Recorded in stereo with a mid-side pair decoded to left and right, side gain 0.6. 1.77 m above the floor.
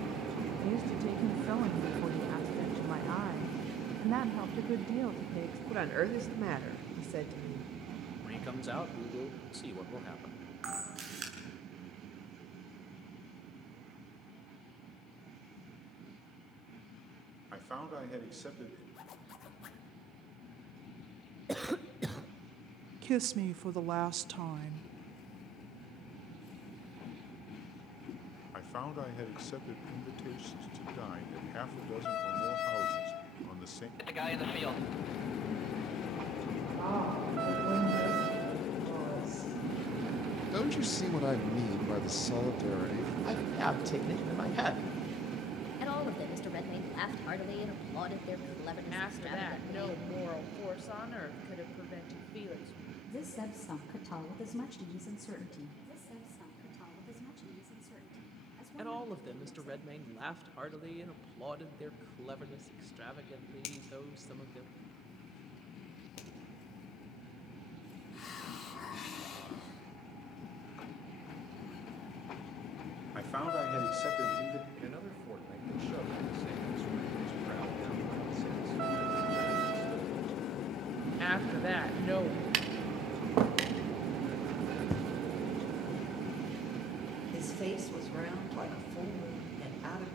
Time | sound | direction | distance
0.6 | a woman speaking | 60° right | 0.8 m
5.7 | a woman speaking | 60° right | 0.8 m
8.2 | a man speaking | straight ahead | 1.9 m
10.6 | a camera shutter | 50° right | 7.5 m
17.5 | a man speaking | 15° right | 3.5 m
18.9 | a zipper | 55° left | 2 m
21.5 | a cough | 5° right | 0.7 m
23.0 | a woman speaking | 60° right | 0.8 m
28.5 | a man speaking | 50° left | 1.2 m
34.0 | a man speaking | 30° left | 2.5 m
36.7 | a woman speaking | 55° right | 6.5 m
40.5 | a man speaking | 30° left | 1.2 m
43.2 | a man speaking | 5° right | 1.2 m
45.8 | a woman speaking | 65° left | 1.8 m
48.9 | a woman speaking | 35° left | 1.7 m
53.1 | a woman speaking | 20° left | 3.5 m
55.8 | a woman speaking | straight ahead | 5 m
58.8 | a woman speaking | 5° right | 1.8 m
63.6 | a finger snap | 70° left | 3 m
68.1 | a hiss | 40° left | 3 m
73.2 | a man speaking | straight ahead | 4.5 m
74.8 | a man speaking | 40° right | 3 m
81.2 | a woman speaking | straight ahead | 1.8 m
82.5 | tapping | 60° right | 2.0 m
84.9 | an explosion | 10° left | 0.9 m
87.3 | a woman speaking | 20° right | 6.5 m